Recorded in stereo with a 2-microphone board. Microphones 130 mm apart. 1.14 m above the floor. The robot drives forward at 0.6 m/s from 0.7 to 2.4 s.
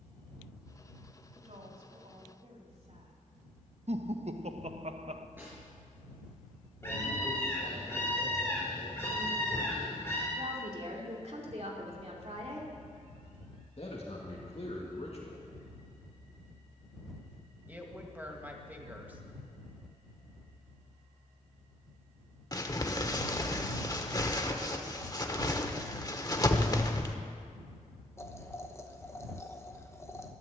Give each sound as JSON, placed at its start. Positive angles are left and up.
{"t": 1.3, "sound": "a woman speaking", "side_deg": -65, "distance_m": 2.5}
{"t": 3.9, "sound": "laughter", "side_deg": -55, "distance_m": 0.8}
{"t": 5.4, "sound": "a snare drum", "side_deg": -15, "distance_m": 6.0}
{"t": 6.8, "sound": "a scream", "side_deg": 20, "distance_m": 3.5}
{"t": 10.4, "sound": "a woman speaking", "side_deg": -55, "distance_m": 3.0}
{"t": 13.8, "sound": "a man speaking", "side_deg": 50, "distance_m": 2.0}
{"t": 17.7, "sound": "a woman speaking", "side_deg": -15, "distance_m": 1.8}
{"t": 22.5, "sound": "crumpling", "side_deg": 30, "distance_m": 1.1}
{"t": 28.2, "sound": "boiling", "side_deg": 20, "distance_m": 1.0}